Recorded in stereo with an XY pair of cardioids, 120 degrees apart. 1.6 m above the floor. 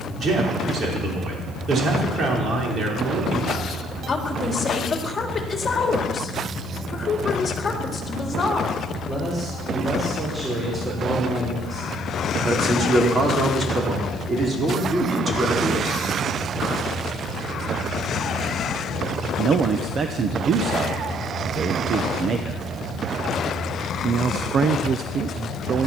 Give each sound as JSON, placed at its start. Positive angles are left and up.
{"t": 0.2, "sound": "a man speaking", "azimuth_deg": -50, "distance_m": 5.0}
{"t": 4.1, "sound": "a woman speaking", "azimuth_deg": 25, "distance_m": 3.5}
{"t": 9.1, "sound": "a man speaking", "azimuth_deg": -20, "distance_m": 5.0}
{"t": 12.4, "sound": "a man speaking", "azimuth_deg": -30, "distance_m": 4.5}
{"t": 19.4, "sound": "a man speaking", "azimuth_deg": -50, "distance_m": 1.1}
{"t": 24.0, "sound": "a man speaking", "azimuth_deg": -50, "distance_m": 0.5}